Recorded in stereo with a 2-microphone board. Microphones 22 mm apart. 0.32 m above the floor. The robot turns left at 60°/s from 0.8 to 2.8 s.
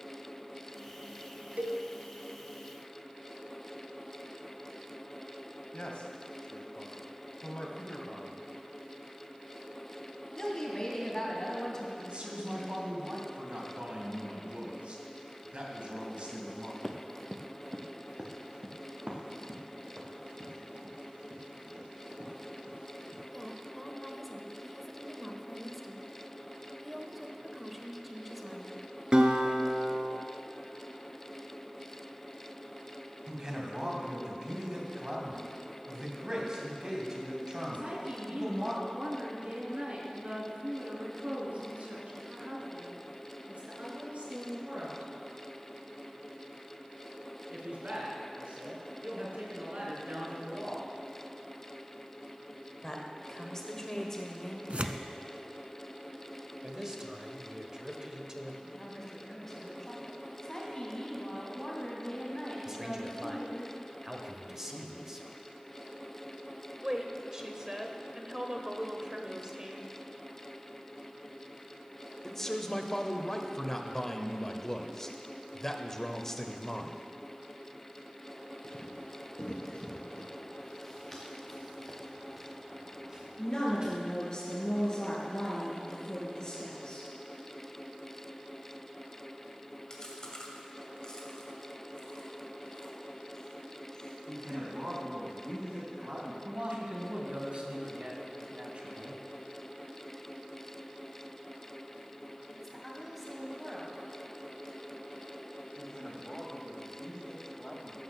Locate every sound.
1.6 s a cowbell: 70° right (ahead or behind), 0.8 m; by 1.8 s 60° right (ahead or behind), 0.8 m
5.7 s a man speaking: 55° left (ahead or behind), 1.9 m
10.3 s a woman speaking: 25° left (ahead or behind), 2.5 m
12.0 s a man speaking: 55° right (ahead or behind), 2.5 m
16.8 s running footsteps: 5° left (ahead or behind), 1.2 m; by 23.2 s 80° right, 6.5 m
23.3 s a woman speaking: centre (ahead or behind), 1.1 m
29.1 s a guitar: 45° right (ahead or behind), 1.1 m
33.3 s a man speaking: 30° right (ahead or behind), 2.5 m
37.7 s a woman speaking: 70° right (ahead or behind), 3 m
43.5 s a woman speaking: 75° right (ahead or behind), 4 m
47.5 s a man speaking: 75° right (ahead or behind), 3.5 m
52.8 s a woman speaking: 25° left (ahead or behind), 1.3 m
54.7 s tearing paper: 65° right (ahead or behind), 0.6 m
56.6 s a man speaking: 25° right (ahead or behind), 1.2 m
58.6 s a woman speaking: 10° left (ahead or behind), 2.5 m
60.4 s a woman speaking: 30° left (ahead or behind), 3 m
62.6 s a man speaking: 20° right (ahead or behind), 1.2 m
66.8 s a woman speaking: 25° right (ahead or behind), 1.1 m
72.2 s a man speaking: 20° left (ahead or behind), 0.8 m
78.6 s footsteps: 55° left (ahead or behind), 2.5 m; by 83.9 s 35° right (ahead or behind), 3 m
83.4 s a woman speaking: 30° left (ahead or behind), 4.5 m
89.9 s chewing: 30° left (ahead or behind), 1.8 m
94.3 s a man speaking: 50° right (ahead or behind), 2 m
96.5 s a man speaking: 55° right (ahead or behind), 2 m
102.5 s a woman speaking: 5° right (ahead or behind), 2.5 m
105.8 s a man speaking: 35° left (ahead or behind), 1.7 m